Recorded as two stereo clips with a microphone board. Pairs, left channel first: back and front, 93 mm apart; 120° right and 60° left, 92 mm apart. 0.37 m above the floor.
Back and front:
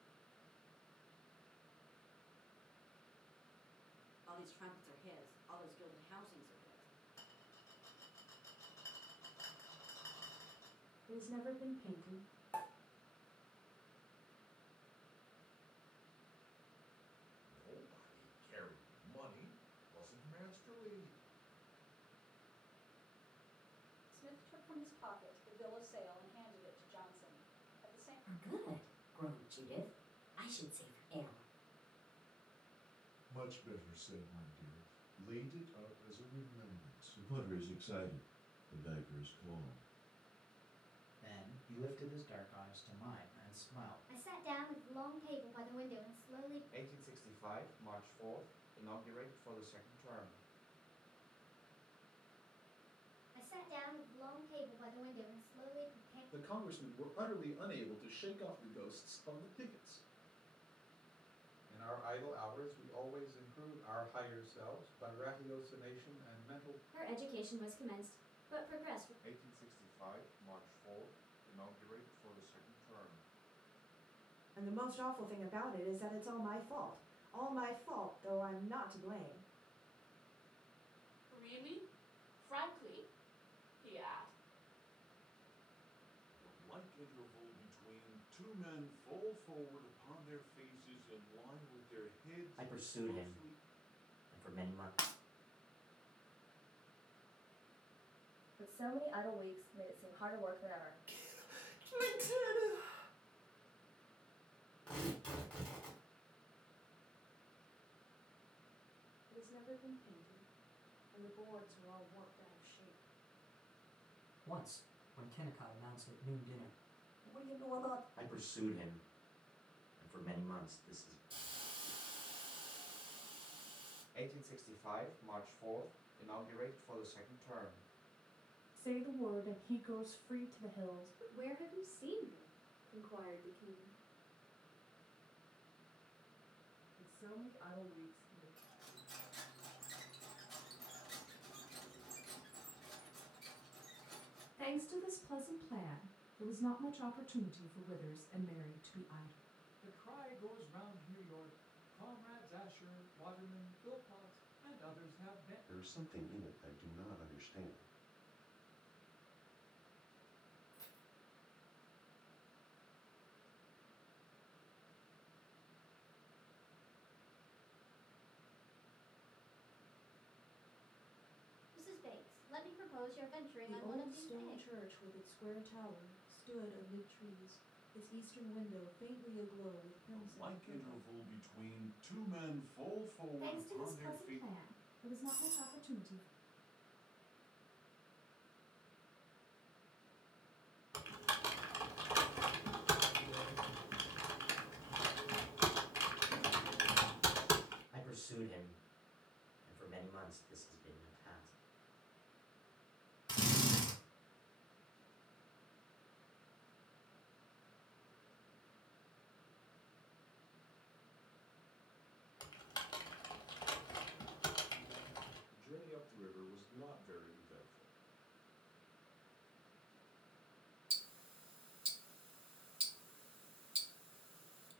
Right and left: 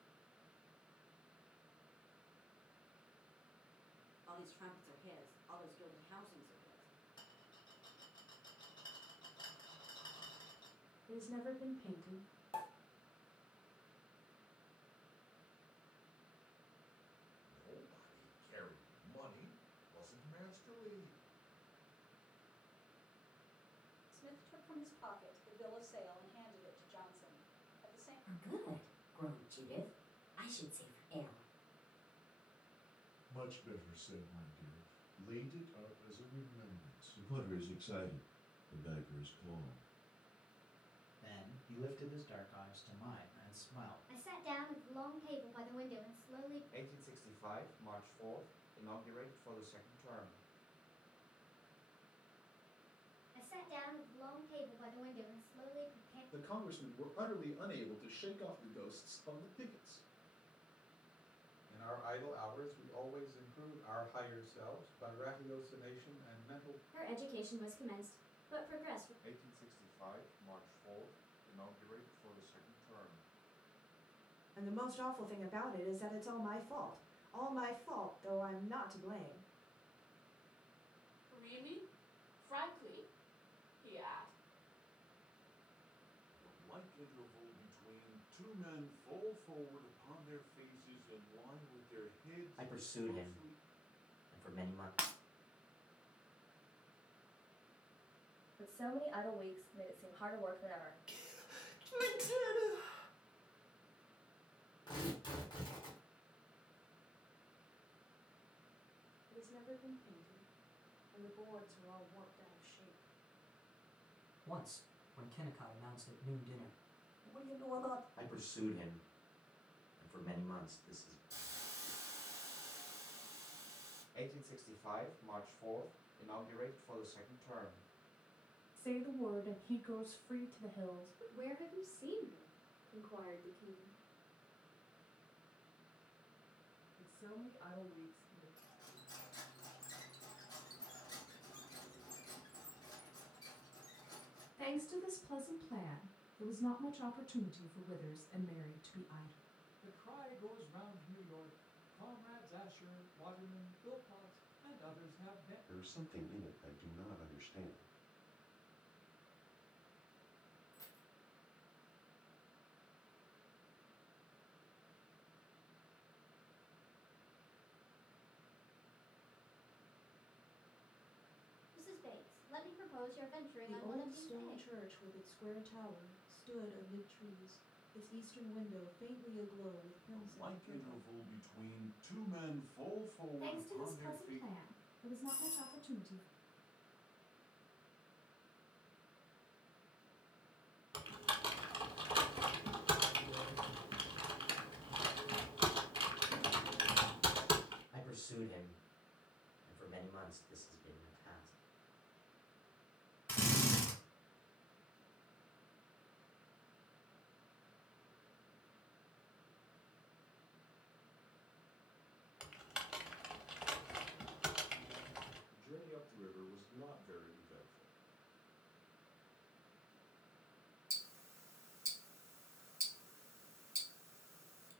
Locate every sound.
4.3 s a woman speaking: 85° left, 1.5 m
7.2 s a rattle: 125° right, 0.6 m
11.1 s a woman speaking: 40° right, 1.1 m
12.5 s a pop: 110° right, 0.6 m
17.5 s a man speaking: 110° right, 1.1 m
24.1 s a woman speaking: 20° right, 1.5 m
28.3 s a woman speaking: 60° right, 1.8 m
33.3 s a man speaking: 45° right, 2.0 m
37.1 s a man speaking: 115° right, 2 m
41.2 s a man speaking: 145° right, 1.6 m
44.1 s a woman speaking: 5° left, 0.9 m
46.7 s a man speaking: 115° right, 0.9 m
53.3 s a woman speaking: 10° right, 1.4 m
56.3 s a man speaking: 150° right, 0.9 m
61.7 s a man speaking: 70° right, 1.5 m
66.9 s a woman speaking: 15° left, 1.2 m
69.2 s a man speaking: 140° right, 1.5 m
74.6 s a woman speaking: 25° right, 0.8 m
81.3 s a woman speaking: 55° left, 1.2 m
86.3 s a man speaking: 95° left, 0.8 m
92.6 s a man speaking: 45° right, 1.2 m
95.0 s breaking glass: 135° left, 0.6 m
98.6 s a woman speaking: 30° right, 1.5 m
101.1 s a sneeze: 10° right, 0.9 m
104.9 s tearing paper: 105° right, 1.6 m
109.3 s a woman speaking: 155° left, 0.9 m
114.5 s a man speaking: 160° left, 1.8 m
118.2 s a man speaking: 120° right, 1.2 m
121.3 s a hiss: 5° left, 0.7 m
124.1 s a man speaking: 100° right, 2.0 m
128.8 s a woman speaking: 175° right, 1.4 m
131.2 s a woman speaking: 35° left, 1.0 m
137.0 s a woman speaking: 115° right, 2 m
138.6 s cutlery clinking: 90° right, 0.9 m
144.6 s a woman speaking: 115° right, 2 m
149.8 s a man speaking: 105° right, 2 m
155.7 s a man speaking: 75° right, 1.9 m
160.7 s keys jangling: 150° right, 0.6 m
171.8 s a woman speaking: 95° right, 1.3 m
173.7 s a woman speaking: 170° right, 0.8 m
180.0 s a man speaking: 90° right, 1.4 m
183.4 s a woman speaking: 40° right, 2 m
185.2 s a doorbell: 80° right, 1.4 m
190.9 s typing on a keyboard: 55° left, 0.6 m
197.9 s a man speaking: 100° right, 1.6 m
203.3 s a drill: 175° right, 1.0 m
212.4 s typing on a keyboard: 140° left, 0.5 m
215.5 s a man speaking: 85° left, 1.4 m
220.9 s ticking: 5° left, 0.6 m